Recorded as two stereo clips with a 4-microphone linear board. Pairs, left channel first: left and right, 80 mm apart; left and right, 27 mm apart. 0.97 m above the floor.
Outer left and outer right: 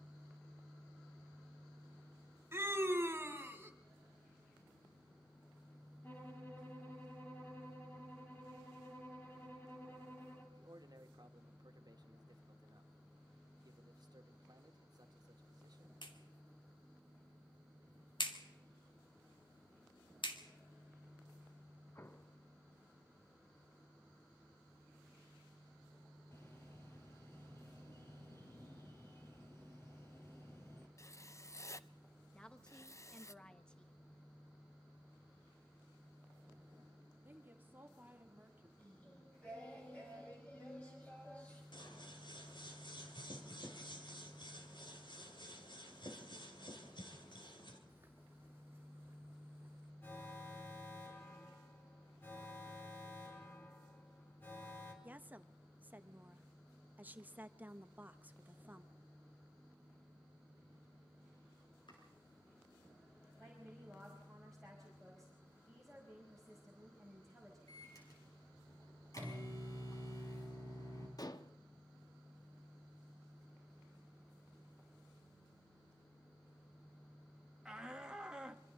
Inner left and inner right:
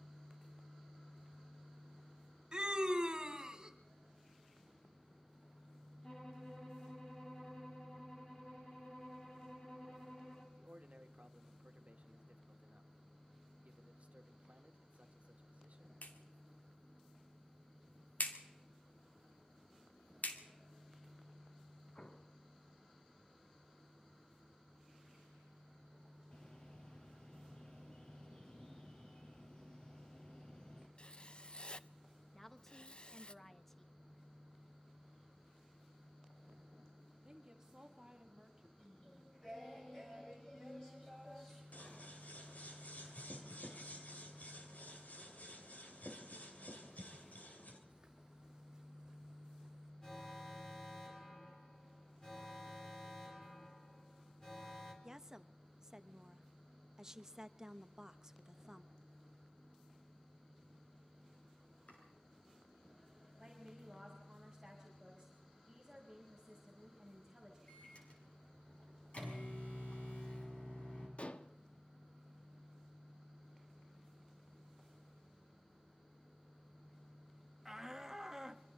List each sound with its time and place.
2.5 s a scream: 30° right (ahead or behind), 2.5 m
6.0 s a violin: 25° left (ahead or behind), 4.5 m
10.5 s a man speaking: 60° right (ahead or behind), 1.6 m
16.0 s a clap: 85° left, 2 m
21.9 s an explosion: 30° left (ahead or behind), 0.7 m
26.3 s a bird: 35° left (ahead or behind), 4.5 m
31.0 s writing: 40° left (ahead or behind), 0.5 m
32.3 s a woman speaking: 10° left (ahead or behind), 1.0 m
37.2 s a woman speaking: 25° right (ahead or behind), 2.5 m
38.8 s singing: 20° left (ahead or behind), 7.5 m
41.7 s scissors: 80° left, 3 m
47.9 s footsteps: 25° right (ahead or behind), 2 m
50.0 s an alarm: 25° left (ahead or behind), 4 m
55.0 s a woman speaking: 20° right (ahead or behind), 0.9 m
61.9 s chopping: 75° left (ahead or behind), 6 m
63.4 s a woman speaking: 5° left (ahead or behind), 6 m
67.7 s a microwave: 50° left (ahead or behind), 6.5 m
71.2 s dishes clattering: 55° left (ahead or behind), 0.9 m
77.7 s a shout: 10° right (ahead or behind), 1.4 m